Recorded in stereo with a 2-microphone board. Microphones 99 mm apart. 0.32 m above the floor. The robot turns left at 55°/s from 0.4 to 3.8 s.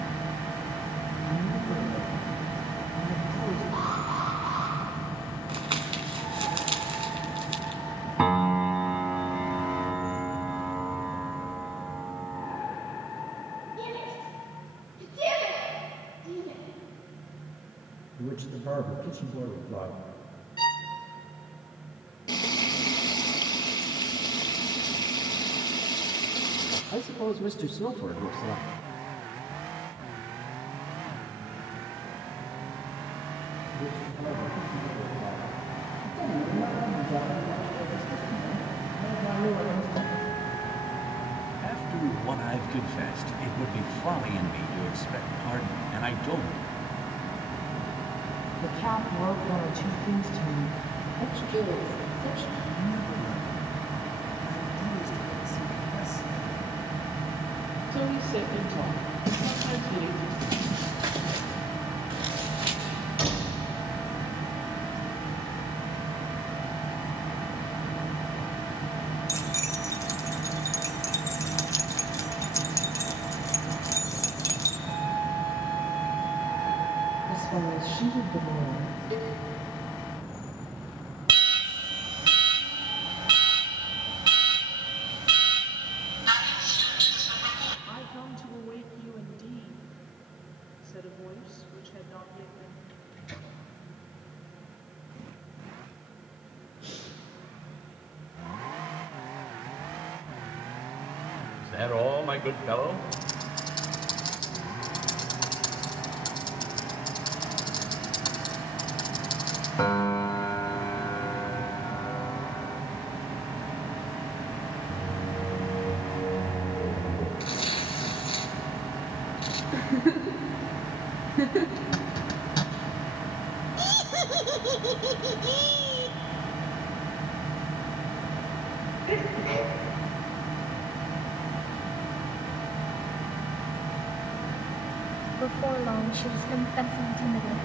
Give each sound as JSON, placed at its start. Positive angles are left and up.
{"t": 1.2, "sound": "a man speaking", "azimuth_deg": 110, "distance_m": 8.5}
{"t": 3.7, "sound": "an alarm", "side_deg": -70, "distance_m": 10.0}
{"t": 5.5, "sound": "crumpling", "side_deg": -70, "distance_m": 1.8}
{"t": 8.2, "sound": "a piano", "side_deg": -10, "distance_m": 1.3}
{"t": 13.8, "sound": "a shout", "side_deg": -50, "distance_m": 5.5}
{"t": 18.2, "sound": "a man speaking", "side_deg": -25, "distance_m": 4.5}
{"t": 20.6, "sound": "a violin", "side_deg": 50, "distance_m": 1.1}
{"t": 22.3, "sound": "frying", "side_deg": 40, "distance_m": 2.5}
{"t": 26.9, "sound": "a man speaking", "side_deg": 25, "distance_m": 2.0}
{"t": 33.7, "sound": "a man speaking", "side_deg": -75, "distance_m": 8.5}
{"t": 40.0, "sound": "a guitar", "side_deg": 45, "distance_m": 2.0}
{"t": 41.6, "sound": "a man speaking", "side_deg": 10, "distance_m": 1.6}
{"t": 48.6, "sound": "a woman speaking", "side_deg": 10, "distance_m": 2.5}
{"t": 51.2, "sound": "a woman speaking", "side_deg": -60, "distance_m": 8.0}
{"t": 52.6, "sound": "a man speaking", "side_deg": 20, "distance_m": 3.5}
{"t": 57.9, "sound": "a woman speaking", "side_deg": -75, "distance_m": 5.5}
{"t": 59.3, "sound": "footsteps", "side_deg": -40, "distance_m": 4.5}
{"t": 63.2, "sound": "a door slam", "side_deg": -70, "distance_m": 6.5}
{"t": 69.3, "sound": "keys jangling", "side_deg": 35, "distance_m": 1.4}
{"t": 74.9, "sound": "a violin", "side_deg": -25, "distance_m": 9.5}
{"t": 77.3, "sound": "a woman speaking", "side_deg": -55, "distance_m": 6.0}
{"t": 79.1, "sound": "a cowbell", "side_deg": -85, "distance_m": 9.0}
{"t": 81.3, "sound": "an alarm", "side_deg": -45, "distance_m": 0.9}
{"t": 87.9, "sound": "a woman speaking", "side_deg": 5, "distance_m": 4.0}
{"t": 92.9, "sound": "a microwave", "side_deg": -5, "distance_m": 5.0}
{"t": 96.8, "sound": "breathing", "side_deg": -70, "distance_m": 5.5}
{"t": 101.6, "sound": "a man speaking", "side_deg": -15, "distance_m": 1.3}
{"t": 103.1, "sound": "typing on a keyboard", "side_deg": 50, "distance_m": 2.0}
{"t": 109.8, "sound": "a piano", "side_deg": 35, "distance_m": 0.6}
{"t": 114.9, "sound": "singing", "side_deg": 25, "distance_m": 3.5}
{"t": 117.4, "sound": "tearing paper", "side_deg": 70, "distance_m": 1.6}
{"t": 119.7, "sound": "a giggle", "side_deg": -20, "distance_m": 3.0}
{"t": 121.8, "sound": "a zipper", "side_deg": 50, "distance_m": 1.6}
{"t": 123.8, "sound": "laughter", "side_deg": -30, "distance_m": 0.9}
{"t": 129.1, "sound": "a sneeze", "side_deg": -80, "distance_m": 5.0}
{"t": 135.4, "sound": "a woman speaking", "side_deg": 15, "distance_m": 1.6}